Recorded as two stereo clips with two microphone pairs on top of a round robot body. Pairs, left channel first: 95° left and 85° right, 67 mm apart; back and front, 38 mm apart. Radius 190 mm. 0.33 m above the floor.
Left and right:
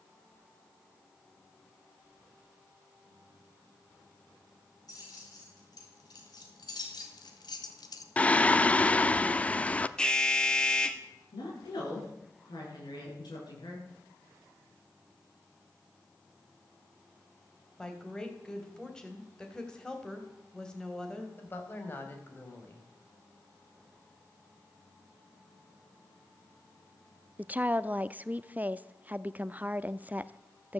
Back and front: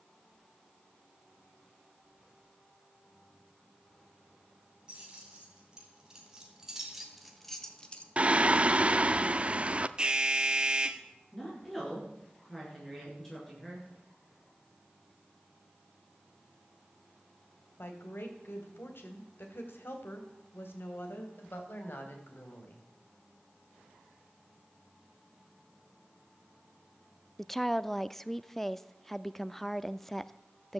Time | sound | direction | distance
4.9 | keys jangling | 65° left | 5.5 m
8.2 | singing | 30° left | 0.9 m
10.0 | an alarm | 25° left | 1.7 m
11.3 | a woman speaking | 100° left | 9 m
17.8 | a woman speaking | 175° left | 3.5 m
21.4 | a woman speaking | 155° left | 3.5 m
27.4 | a woman speaking | 100° right | 0.9 m